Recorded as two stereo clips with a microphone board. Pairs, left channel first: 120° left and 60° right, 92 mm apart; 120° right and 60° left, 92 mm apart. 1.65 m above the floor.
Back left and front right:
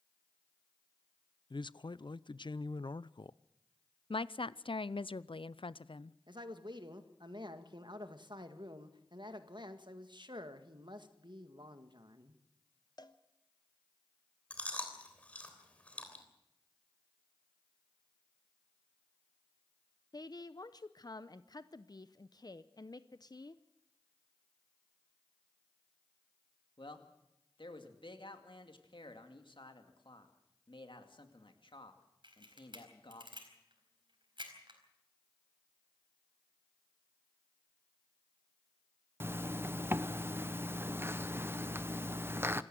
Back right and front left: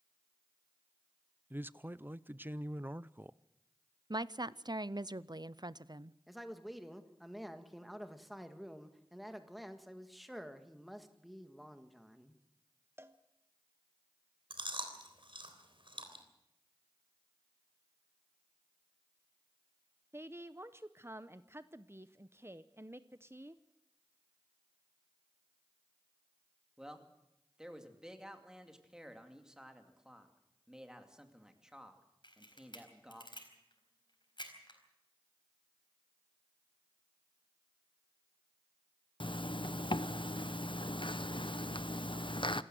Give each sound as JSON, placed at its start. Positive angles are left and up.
{"t": 1.5, "sound": "a man speaking", "azimuth_deg": 125, "distance_m": 0.5}
{"t": 4.1, "sound": "a woman speaking", "azimuth_deg": 100, "distance_m": 0.6}
{"t": 6.3, "sound": "a man speaking", "azimuth_deg": -30, "distance_m": 1.8}
{"t": 13.0, "sound": "a cowbell", "azimuth_deg": 115, "distance_m": 1.0}
{"t": 14.5, "sound": "chewing", "azimuth_deg": 45, "distance_m": 3.0}
{"t": 20.1, "sound": "a woman speaking", "azimuth_deg": 110, "distance_m": 0.6}
{"t": 26.8, "sound": "a man speaking", "azimuth_deg": 145, "distance_m": 2.5}
{"t": 32.2, "sound": "a camera shutter", "azimuth_deg": -90, "distance_m": 4.5}
{"t": 39.2, "sound": "a zipper", "azimuth_deg": -125, "distance_m": 0.7}